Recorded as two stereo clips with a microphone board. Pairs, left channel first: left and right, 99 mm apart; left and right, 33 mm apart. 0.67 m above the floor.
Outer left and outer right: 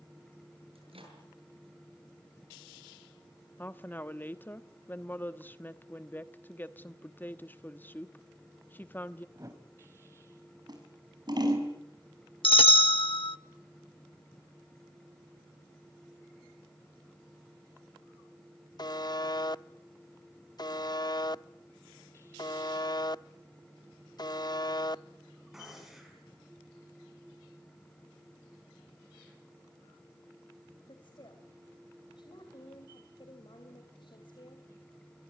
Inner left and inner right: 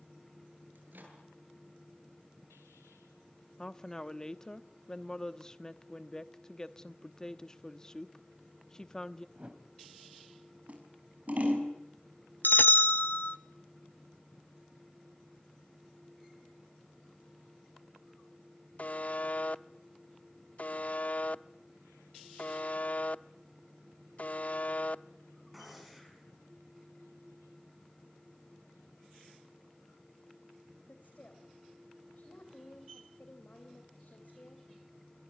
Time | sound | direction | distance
0.8 | a microwave | 85° right | 8 m
3.6 | a woman speaking | 20° left (ahead or behind) | 1.0 m
9.3 | a whoosh | 35° right (ahead or behind) | 2.5 m
10.7 | scissors | 50° right (ahead or behind) | 6.5 m
12.4 | a bell | 70° left (ahead or behind) | 0.5 m
18.8 | a buzzer | 50° left (ahead or behind) | 0.6 m
25.5 | a gunshot | 5° right (ahead or behind) | 6 m
30.9 | a woman speaking | 60° left (ahead or behind) | 3 m